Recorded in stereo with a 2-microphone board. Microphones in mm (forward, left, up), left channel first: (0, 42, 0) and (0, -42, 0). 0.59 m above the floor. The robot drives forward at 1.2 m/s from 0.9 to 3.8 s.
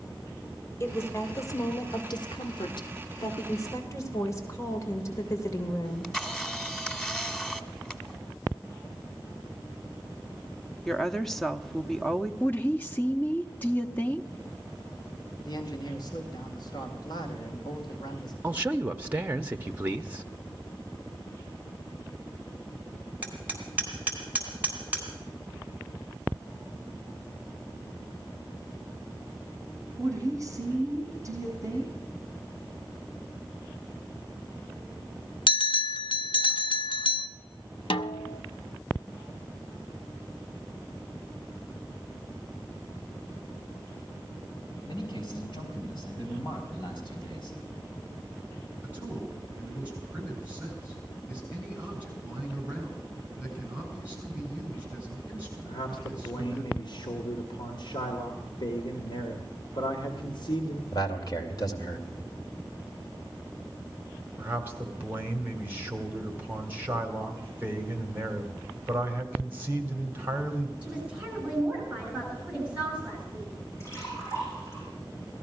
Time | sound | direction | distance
0.8 | a woman speaking | 30° left (ahead or behind) | 2.5 m
5.8 | a camera shutter | 5° left (ahead or behind) | 1.3 m
10.8 | a woman speaking | 5° left (ahead or behind) | 0.7 m
12.4 | a woman speaking | 20° left (ahead or behind) | 0.6 m
15.4 | a man speaking | 55° left (ahead or behind) | 1.7 m
18.4 | a man speaking | 20° right (ahead or behind) | 0.6 m
23.2 | hammering | 20° right (ahead or behind) | 3.5 m
30.0 | a woman speaking | 35° right (ahead or behind) | 6 m
35.5 | a bell | 75° left (ahead or behind) | 0.6 m
37.9 | a snare drum | 80° left | 0.6 m
44.9 | a man speaking | 55° left (ahead or behind) | 5.5 m
48.8 | a man speaking | 15° right (ahead or behind) | 7.5 m
55.7 | a man speaking | 60° left (ahead or behind) | 1.6 m
60.9 | a man speaking | 45° left (ahead or behind) | 2.5 m
64.4 | a man speaking | 25° right (ahead or behind) | 2.5 m
70.8 | a woman speaking | 15° right (ahead or behind) | 8 m
73.8 | a splash | 35° left (ahead or behind) | 8.5 m